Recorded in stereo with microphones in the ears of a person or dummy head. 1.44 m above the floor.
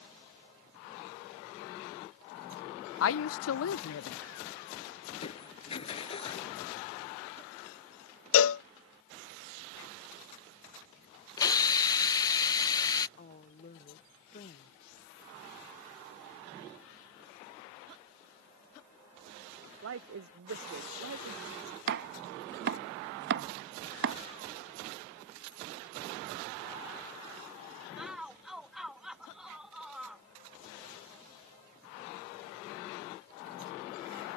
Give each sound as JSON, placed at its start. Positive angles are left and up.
{"t": 3.0, "sound": "a woman speaking", "side_deg": 80}
{"t": 5.1, "sound": "crushing", "side_deg": 35}
{"t": 8.3, "sound": "a cowbell", "side_deg": 75}
{"t": 11.4, "sound": "a hiss", "side_deg": 20}
{"t": 13.2, "sound": "a woman speaking", "side_deg": 40}
{"t": 19.8, "sound": "a woman speaking", "side_deg": -70}
{"t": 21.9, "sound": "chopping", "side_deg": -55}
{"t": 28.0, "sound": "a shout", "side_deg": 0}